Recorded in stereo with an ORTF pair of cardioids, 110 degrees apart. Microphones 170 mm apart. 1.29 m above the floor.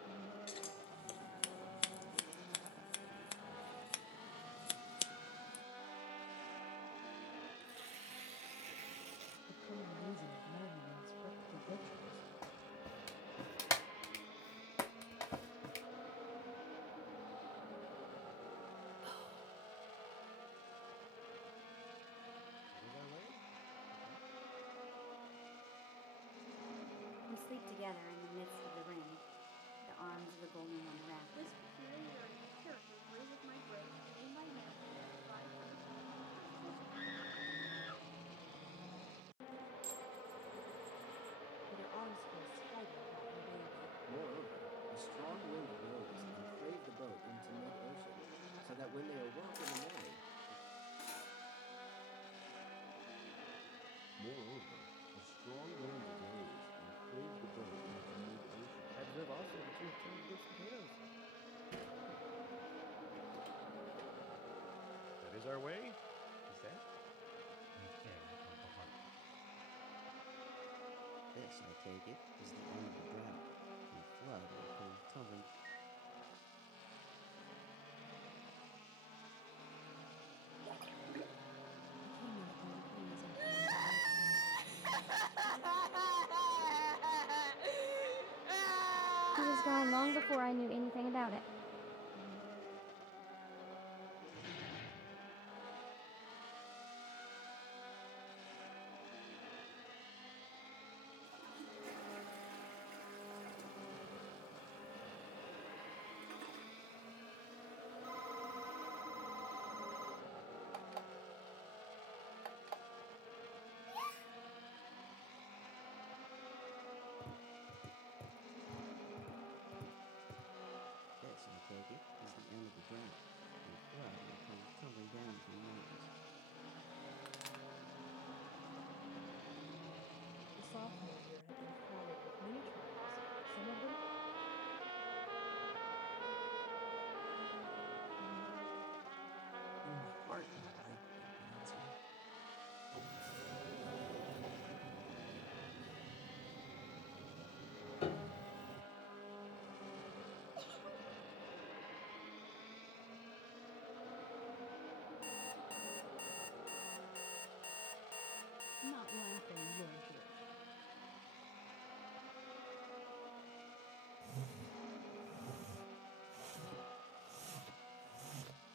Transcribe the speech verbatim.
We sleep together in the midst of the ring, the arms of the golden one wrapped. This peculiar character raises my breath in my neck. With her arms closed tightly about her baby. Moreover, a strong wind arose and carried the boat into mid-ocean, so that when they awoke in the morning, Moreover, a strong wind arose and carried the boat into mid-ocean. I observe also that you have turned good potatoes. That is our way? Is that? This, I take it, is the end of the drought, and the flood will come tumbling. He was gone long before I knew anything about it. This, I take it, is the end of the drought, and the flood will come tumbling down from the mountains. The sophomore year had been crowded with many trials, some of them in my heart, I have the answer. Not laughing, Lord George.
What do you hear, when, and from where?
0.5 s scissors: 35° left, 0.7 m
5.8 s a trumpet: 40° right, 0.8 m
7.6 s tearing paper: 40° right, 0.9 m
9.5 s a woman speaking: 55° left, 1.7 m
12.4 s a clap: 20° left, 2.5 m
19.0 s whispering: 35° right, 1.8 m
22.7 s a man speaking: 45° left, 0.9 m
27.3 s a woman speaking: 10° left, 2.5 m
31.4 s a woman speaking: 55° right, 2.5 m
36.9 s a scream: 10° left, 3 m
39.8 s dishes clattering: 70° right, 1.8 m
41.7 s a woman speaking: 45° left, 1.9 m
44.1 s a man speaking: 25° right, 2 m
49.5 s crumpling: 65° left, 1.8 m
51.0 s cutlery clinking: 35° left, 1.5 m
54.2 s a man speaking: straight ahead, 1.2 m
58.9 s a man speaking: 10° right, 0.7 m
61.7 s a sliding door: 55° right, 1.6 m
65.2 s a man speaking: 5° left, 0.6 m
67.8 s a man speaking: 65° right, 2.5 m
71.3 s a man speaking: 50° right, 0.7 m
75.5 s a microwave: straight ahead, 1.8 m
80.7 s a splash: 55° right, 2.5 m
82.0 s a woman speaking: 35° left, 1.0 m
83.3 s crying: 25° right, 0.7 m
89.4 s a woman speaking: straight ahead, 0.7 m
94.3 s a door slam: 65° left, 1.8 m
101.2 s a toilet flushing: 60° right, 2.0 m
108.0 s a phone ringing: 15° right, 0.9 m
110.7 s an alarm clock: 65° right, 2 m
113.9 s a gasp: 10° left, 2 m
117.2 s tapping: 10° left, 3 m
121.2 s a man speaking: 70° right, 0.9 m
127.2 s a pop: 5° right, 1.5 m
130.6 s a woman speaking: 40° left, 2 m
133.0 s a trumpet: 30° right, 1.1 m
139.8 s a woman speaking: 15° right, 2 m
142.9 s a sliding door: 45° right, 1.7 m
148.0 s a piano: 35° left, 0.7 m
150.6 s a giggle: 30° right, 0.9 m
155.2 s an alarm clock: 15° left, 1.8 m
158.8 s a woman speaking: 45° left, 0.9 m
164.2 s a whoosh: 45° right, 1.2 m